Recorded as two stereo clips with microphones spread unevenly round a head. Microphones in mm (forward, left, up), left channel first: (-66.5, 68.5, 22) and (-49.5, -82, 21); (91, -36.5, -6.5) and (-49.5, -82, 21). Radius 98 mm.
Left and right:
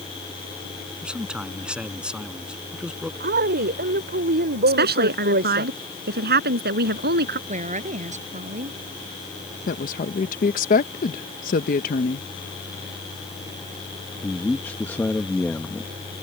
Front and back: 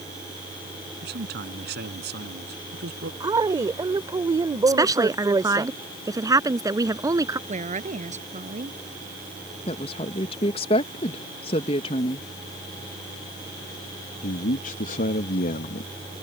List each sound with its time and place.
1.0 s a man speaking: 165° right
3.2 s a woman speaking: 100° right
4.7 s a woman speaking: 95° right
7.5 s a woman speaking: 125° right
9.7 s a woman speaking: 65° left
14.2 s a man speaking: 20° left